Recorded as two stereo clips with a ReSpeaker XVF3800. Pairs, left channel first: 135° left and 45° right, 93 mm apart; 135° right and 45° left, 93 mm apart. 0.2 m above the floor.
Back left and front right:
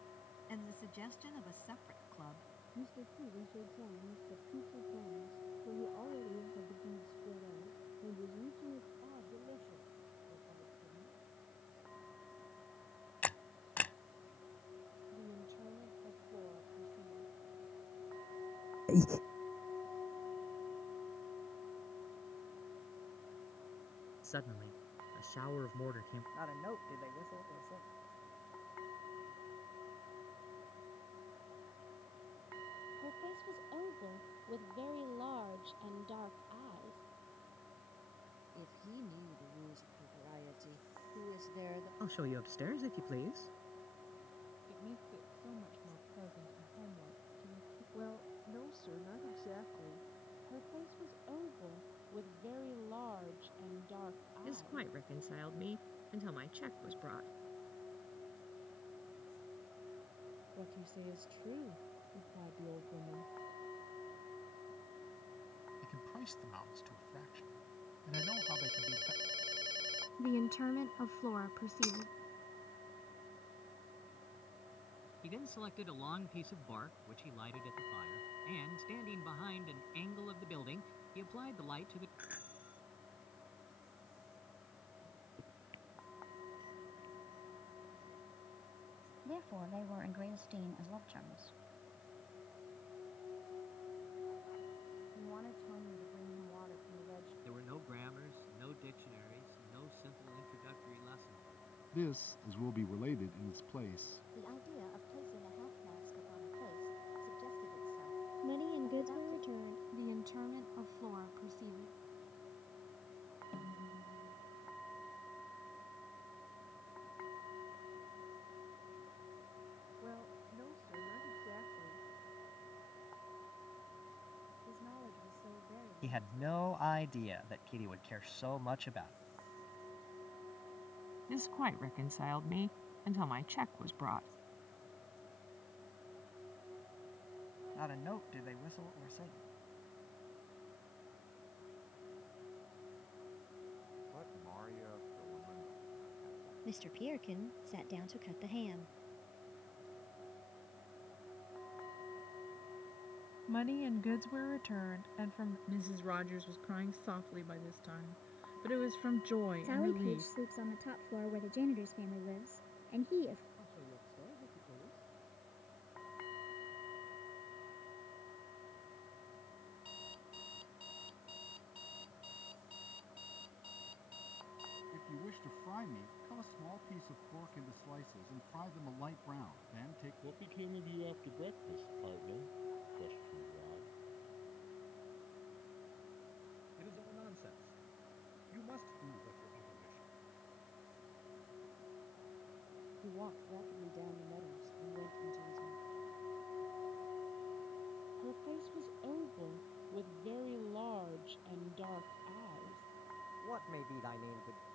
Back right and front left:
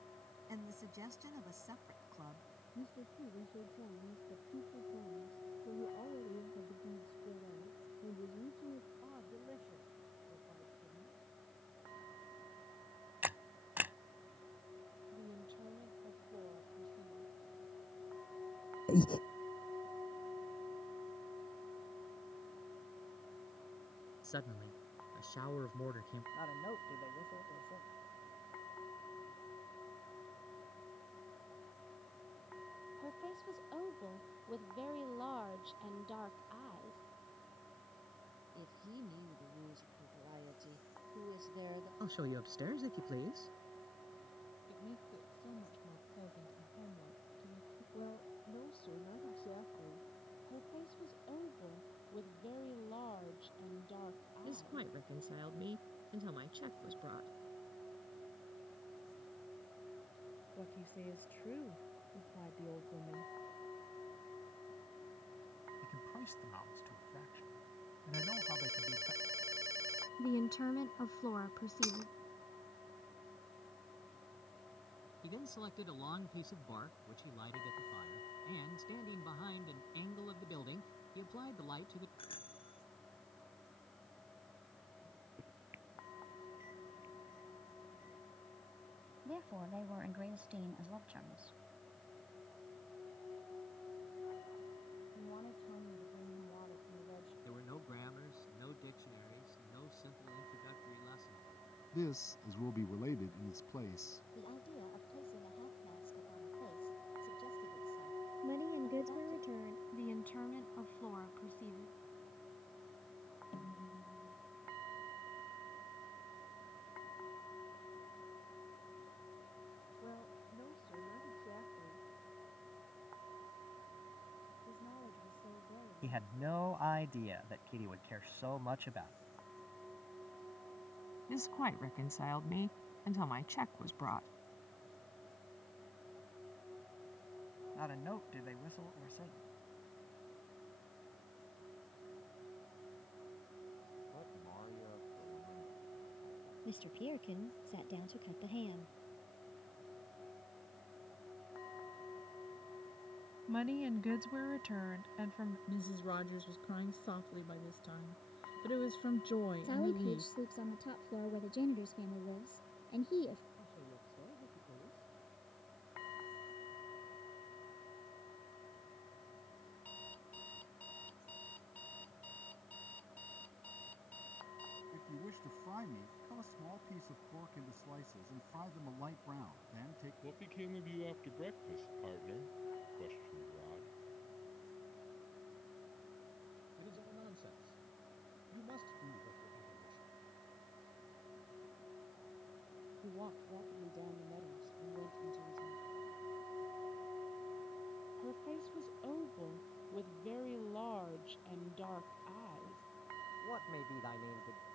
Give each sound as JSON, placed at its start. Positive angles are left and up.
{"t": 0.5, "sound": "a woman speaking", "azimuth_deg": 75}
{"t": 2.8, "sound": "a woman speaking", "azimuth_deg": -140}
{"t": 9.0, "sound": "a man speaking", "azimuth_deg": -35}
{"t": 13.2, "sound": "a camera shutter", "azimuth_deg": 85}
{"t": 15.1, "sound": "a woman speaking", "azimuth_deg": 10}
{"t": 18.9, "sound": "breathing", "azimuth_deg": -105}
{"t": 24.2, "sound": "a man speaking", "azimuth_deg": -170}
{"t": 26.3, "sound": "a man speaking", "azimuth_deg": -105}
{"t": 33.0, "sound": "a woman speaking", "azimuth_deg": -40}
{"t": 38.5, "sound": "a woman speaking", "azimuth_deg": 5}
{"t": 42.0, "sound": "a man speaking", "azimuth_deg": 10}
{"t": 44.7, "sound": "a woman speaking", "azimuth_deg": -120}
{"t": 47.9, "sound": "a woman speaking", "azimuth_deg": -140}
{"t": 50.5, "sound": "a woman speaking", "azimuth_deg": -115}
{"t": 54.4, "sound": "a woman speaking", "azimuth_deg": 30}
{"t": 60.6, "sound": "a woman speaking", "azimuth_deg": -65}
{"t": 65.8, "sound": "a man speaking", "azimuth_deg": -145}
{"t": 68.1, "sound": "a ringtone", "azimuth_deg": -10}
{"t": 70.2, "sound": "a woman speaking", "azimuth_deg": -175}
{"t": 71.8, "sound": "a dropped coin", "azimuth_deg": 5}
{"t": 75.2, "sound": "a man speaking", "azimuth_deg": -150}
{"t": 82.2, "sound": "a bicycle bell", "azimuth_deg": -120}
{"t": 85.0, "sound": "a microwave", "azimuth_deg": -15}
{"t": 89.2, "sound": "a woman speaking", "azimuth_deg": 0}
{"t": 95.2, "sound": "a woman speaking", "azimuth_deg": -145}
{"t": 97.5, "sound": "a man speaking", "azimuth_deg": -105}
{"t": 101.9, "sound": "a man speaking", "azimuth_deg": -165}
{"t": 104.3, "sound": "a woman speaking", "azimuth_deg": -150}
{"t": 108.4, "sound": "a woman speaking", "azimuth_deg": -10}
{"t": 109.9, "sound": "a woman speaking", "azimuth_deg": -70}
{"t": 113.5, "sound": "a snare drum", "azimuth_deg": -135}
{"t": 120.0, "sound": "a woman speaking", "azimuth_deg": -100}
{"t": 124.7, "sound": "a woman speaking", "azimuth_deg": -105}
{"t": 126.0, "sound": "a man speaking", "azimuth_deg": 55}
{"t": 131.3, "sound": "a woman speaking", "azimuth_deg": -95}
{"t": 137.8, "sound": "a man speaking", "azimuth_deg": 180}
{"t": 144.1, "sound": "a man speaking", "azimuth_deg": -135}
{"t": 146.7, "sound": "a woman speaking", "azimuth_deg": -135}
{"t": 153.5, "sound": "a woman speaking", "azimuth_deg": 105}
{"t": 155.7, "sound": "a woman speaking", "azimuth_deg": -120}
{"t": 159.6, "sound": "a woman speaking", "azimuth_deg": -110}
{"t": 163.6, "sound": "a man speaking", "azimuth_deg": -145}
{"t": 169.8, "sound": "an alarm clock", "azimuth_deg": -60}
{"t": 174.9, "sound": "a man speaking", "azimuth_deg": 75}
{"t": 180.2, "sound": "a man speaking", "azimuth_deg": -50}
{"t": 186.8, "sound": "a man speaking", "azimuth_deg": 20}
{"t": 193.0, "sound": "a woman speaking", "azimuth_deg": 10}
{"t": 198.2, "sound": "a woman speaking", "azimuth_deg": -55}
{"t": 203.4, "sound": "a man speaking", "azimuth_deg": -95}